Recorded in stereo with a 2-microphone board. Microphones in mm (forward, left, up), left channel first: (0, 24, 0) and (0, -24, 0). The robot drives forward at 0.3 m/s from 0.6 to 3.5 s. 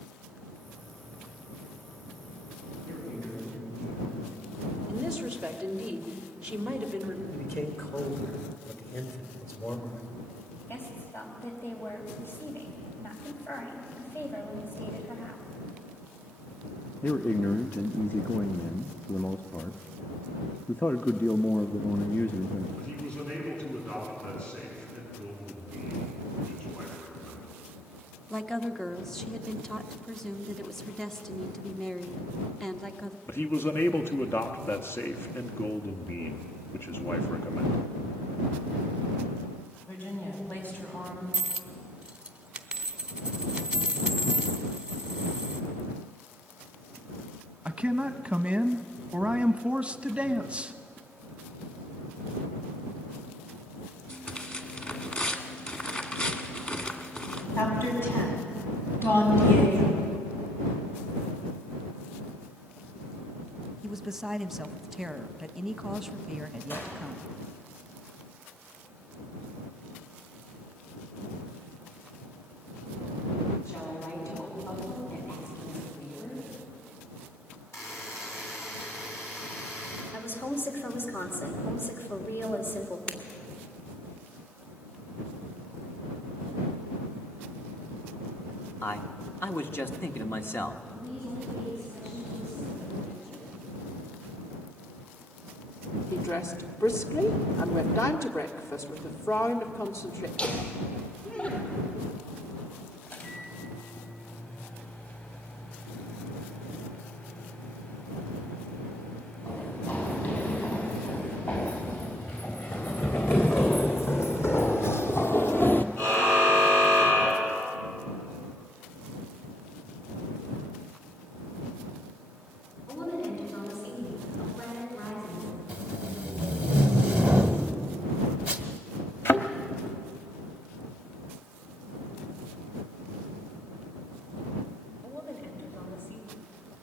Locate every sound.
2.9 s a man speaking: 75° left (ahead or behind), 7 m
4.9 s a woman speaking: 20° right (ahead or behind), 2 m
7.3 s a man speaking: 60° left (ahead or behind), 3 m
10.7 s a woman speaking: 55° left (ahead or behind), 4.5 m
17.0 s a man speaking: 45° left (ahead or behind), 0.6 m
22.8 s a man speaking: 25° left (ahead or behind), 8.5 m
28.3 s a woman speaking: 10° left (ahead or behind), 1.1 m
33.3 s a man speaking: 55° left (ahead or behind), 0.9 m
39.8 s a woman speaking: 40° left (ahead or behind), 5 m
41.3 s a dropped coin: 20° right (ahead or behind), 1.1 m
47.6 s a man speaking: 25° right (ahead or behind), 0.7 m
54.1 s tearing paper: 35° left (ahead or behind), 1.6 m
57.6 s a woman speaking: 55° left (ahead or behind), 6 m
63.8 s a woman speaking: 10° right (ahead or behind), 0.8 m
66.7 s a gunshot: 50° left (ahead or behind), 3.5 m
73.7 s a woman speaking: 75° left (ahead or behind), 7.5 m
77.7 s a buzzer: 80° left, 6.5 m
80.1 s a woman speaking: 55° left (ahead or behind), 2.5 m
83.1 s breaking glass: 25° left (ahead or behind), 1.7 m
88.8 s a man speaking: 55° left (ahead or behind), 1.2 m
90.9 s a woman speaking: 30° left (ahead or behind), 6.5 m
96.1 s a woman speaking: 70° left (ahead or behind), 1.6 m
100.4 s laughter: 30° left (ahead or behind), 2.5 m
103.1 s a microwave: 55° left (ahead or behind), 4 m
109.5 s running footsteps: 55° left (ahead or behind), 7.5 m; by 115.9 s 45° left (ahead or behind), 1.2 m
116.0 s a car horn: 40° left (ahead or behind), 10 m
122.9 s a woman speaking: 80° left, 9.5 m
125.7 s tape being pulled: 25° right (ahead or behind), 1.4 m
129.2 s a thud: 60° left (ahead or behind), 1.1 m
135.0 s a woman speaking: 45° left (ahead or behind), 3.5 m